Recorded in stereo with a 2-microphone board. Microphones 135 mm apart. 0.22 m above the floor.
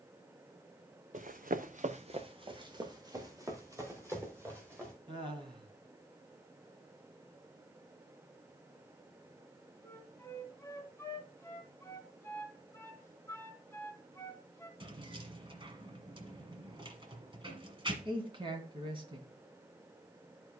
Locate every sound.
1.1 s running footsteps: 60° right (ahead or behind), 0.9 m; by 4.9 s 15° right (ahead or behind), 5 m
5.1 s laughter: 35° right (ahead or behind), 2 m
9.8 s a flute: 15° left (ahead or behind), 2 m
14.8 s keys jangling: 35° right (ahead or behind), 1.4 m
18.1 s a man speaking: 35° right (ahead or behind), 2.5 m